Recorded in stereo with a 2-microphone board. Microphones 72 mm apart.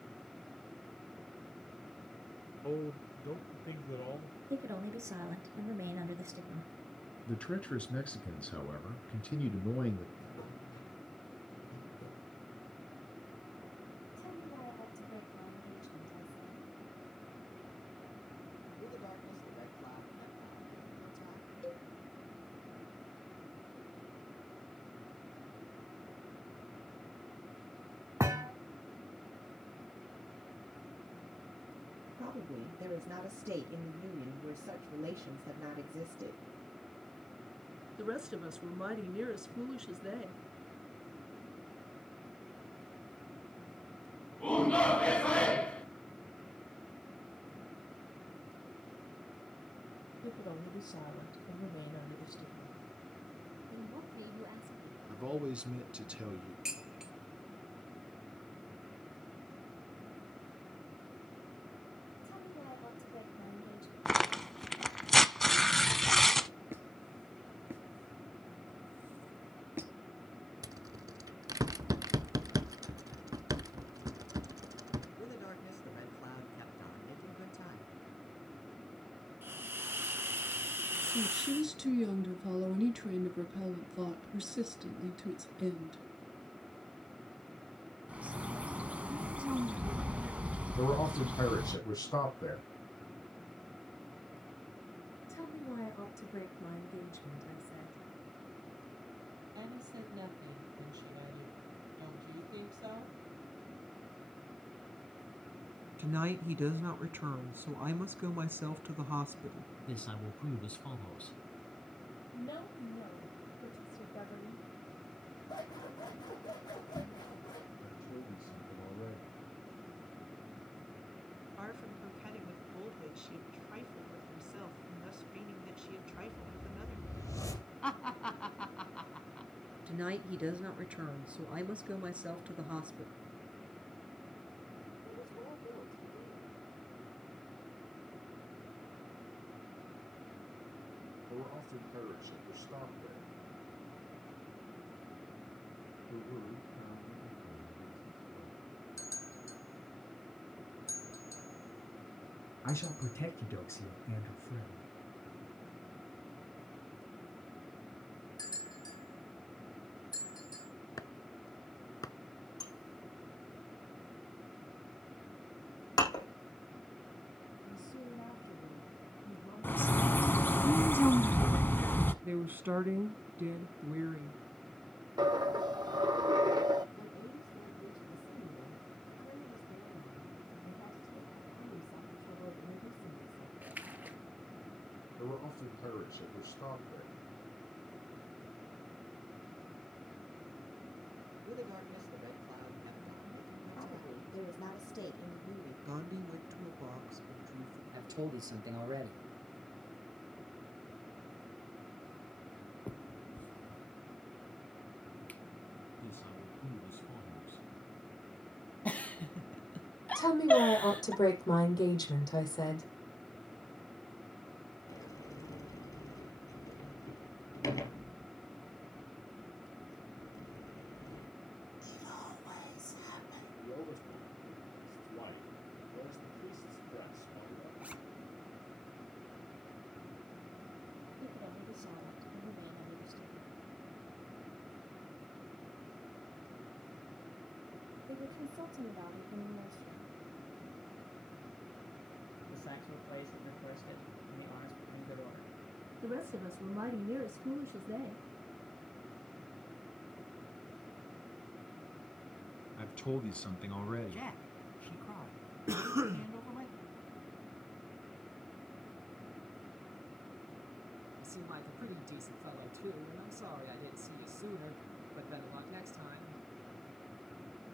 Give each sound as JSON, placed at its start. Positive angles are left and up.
{"t": 2.6, "sound": "a man speaking", "side_deg": 35, "distance_m": 2.0}
{"t": 4.5, "sound": "a woman speaking", "side_deg": -40, "distance_m": 3.0}
{"t": 7.3, "sound": "a man speaking", "side_deg": 20, "distance_m": 1.6}
{"t": 10.2, "sound": "a drawer", "side_deg": 75, "distance_m": 7.0}
{"t": 14.2, "sound": "a woman speaking", "side_deg": 65, "distance_m": 4.5}
{"t": 18.8, "sound": "a man speaking", "side_deg": 80, "distance_m": 7.0}
{"t": 21.6, "sound": "a cowbell", "side_deg": 15, "distance_m": 0.5}
{"t": 28.2, "sound": "a thud", "side_deg": -45, "distance_m": 1.6}
{"t": 32.2, "sound": "a woman speaking", "side_deg": -40, "distance_m": 3.5}
{"t": 38.0, "sound": "a woman speaking", "side_deg": -10, "distance_m": 2.0}
{"t": 44.4, "sound": "a shout", "side_deg": 15, "distance_m": 1.3}
{"t": 50.2, "sound": "a woman speaking", "side_deg": 75, "distance_m": 6.0}
{"t": 53.7, "sound": "a woman speaking", "side_deg": -60, "distance_m": 4.0}
{"t": 55.1, "sound": "a man speaking", "side_deg": -15, "distance_m": 1.6}
{"t": 56.6, "sound": "dishes clattering", "side_deg": -10, "distance_m": 2.0}
{"t": 62.2, "sound": "a woman speaking", "side_deg": 70, "distance_m": 4.5}
{"t": 64.0, "sound": "tearing paper", "side_deg": 5, "distance_m": 0.6}
{"t": 66.7, "sound": "a squeak", "side_deg": -30, "distance_m": 0.9}
{"t": 70.6, "sound": "a rattle", "side_deg": -60, "distance_m": 0.6}
{"t": 75.2, "sound": "a man speaking", "side_deg": 50, "distance_m": 1.7}
{"t": 79.4, "sound": "a hiss", "side_deg": -35, "distance_m": 2.0}
{"t": 81.1, "sound": "a woman speaking", "side_deg": -5, "distance_m": 2.5}
{"t": 88.1, "sound": "a bird", "side_deg": -20, "distance_m": 1.4}
{"t": 90.8, "sound": "a man speaking", "side_deg": 65, "distance_m": 5.5}
{"t": 95.3, "sound": "a woman speaking", "side_deg": 45, "distance_m": 2.0}
{"t": 99.5, "sound": "a woman speaking", "side_deg": -70, "distance_m": 4.0}
{"t": 106.0, "sound": "a woman speaking", "side_deg": -30, "distance_m": 1.5}
{"t": 109.9, "sound": "a man speaking", "side_deg": 20, "distance_m": 2.0}
{"t": 112.3, "sound": "a woman speaking", "side_deg": 70, "distance_m": 5.5}
{"t": 115.5, "sound": "scissors", "side_deg": 85, "distance_m": 6.0}
{"t": 117.8, "sound": "a man speaking", "side_deg": 65, "distance_m": 3.0}
{"t": 121.6, "sound": "a woman speaking", "side_deg": -10, "distance_m": 1.9}
{"t": 126.1, "sound": "a whoosh", "side_deg": 55, "distance_m": 2.5}
{"t": 127.8, "sound": "laughter", "side_deg": 15, "distance_m": 1.8}
{"t": 129.9, "sound": "a woman speaking", "side_deg": -15, "distance_m": 2.0}
{"t": 135.1, "sound": "a woman speaking", "side_deg": 80, "distance_m": 7.5}
{"t": 141.3, "sound": "a man speaking", "side_deg": -55, "distance_m": 4.0}
{"t": 146.1, "sound": "a man speaking", "side_deg": 75, "distance_m": 5.5}
{"t": 149.0, "sound": "a bell", "side_deg": 45, "distance_m": 1.2}
{"t": 152.6, "sound": "a man speaking", "side_deg": 40, "distance_m": 2.5}
{"t": 158.4, "sound": "a bell", "side_deg": 75, "distance_m": 8.0}
{"t": 161.0, "sound": "chopping", "side_deg": 60, "distance_m": 0.6}
{"t": 162.6, "sound": "dishes clattering", "side_deg": 70, "distance_m": 5.0}
{"t": 167.6, "sound": "a woman speaking", "side_deg": 65, "distance_m": 3.5}
{"t": 169.6, "sound": "a bird", "side_deg": 30, "distance_m": 1.0}
{"t": 172.2, "sound": "a woman speaking", "side_deg": -25, "distance_m": 1.3}
{"t": 175.2, "sound": "a dropped coin", "side_deg": -75, "distance_m": 1.0}
{"t": 176.9, "sound": "a woman speaking", "side_deg": 65, "distance_m": 6.0}
{"t": 183.6, "sound": "a splash", "side_deg": -25, "distance_m": 1.0}
{"t": 185.2, "sound": "a man speaking", "side_deg": 60, "distance_m": 5.5}
{"t": 191.4, "sound": "a man speaking", "side_deg": -65, "distance_m": 3.0}
{"t": 193.7, "sound": "a woman speaking", "side_deg": 75, "distance_m": 5.5}
{"t": 195.8, "sound": "a woman speaking", "side_deg": -55, "distance_m": 1.7}
{"t": 197.9, "sound": "a man speaking", "side_deg": -65, "distance_m": 3.0}
{"t": 202.9, "sound": "a finger snap", "side_deg": 25, "distance_m": 0.8}
{"t": 206.0, "sound": "a man speaking", "side_deg": 35, "distance_m": 1.7}
{"t": 208.8, "sound": "a giggle", "side_deg": 20, "distance_m": 1.1}
{"t": 210.2, "sound": "a woman speaking", "side_deg": 75, "distance_m": 5.5}
{"t": 214.9, "sound": "a sliding door", "side_deg": 55, "distance_m": 3.5}
{"t": 221.8, "sound": "whispering", "side_deg": 75, "distance_m": 5.5}
{"t": 223.6, "sound": "a man speaking", "side_deg": 60, "distance_m": 4.5}
{"t": 227.8, "sound": "a zipper", "side_deg": -20, "distance_m": 1.4}
{"t": 231.2, "sound": "a woman speaking", "side_deg": -65, "distance_m": 5.0}
{"t": 238.1, "sound": "a woman speaking", "side_deg": -70, "distance_m": 4.0}
{"t": 242.5, "sound": "a man speaking", "side_deg": 65, "distance_m": 2.5}
{"t": 246.0, "sound": "a woman speaking", "side_deg": -40, "distance_m": 1.5}
{"t": 252.8, "sound": "a man speaking", "side_deg": 20, "distance_m": 1.3}
{"t": 254.1, "sound": "a man speaking", "side_deg": 20, "distance_m": 1.3}
{"t": 255.7, "sound": "a cough", "side_deg": -40, "distance_m": 1.7}
{"t": 261.2, "sound": "a man speaking", "side_deg": -40, "distance_m": 1.8}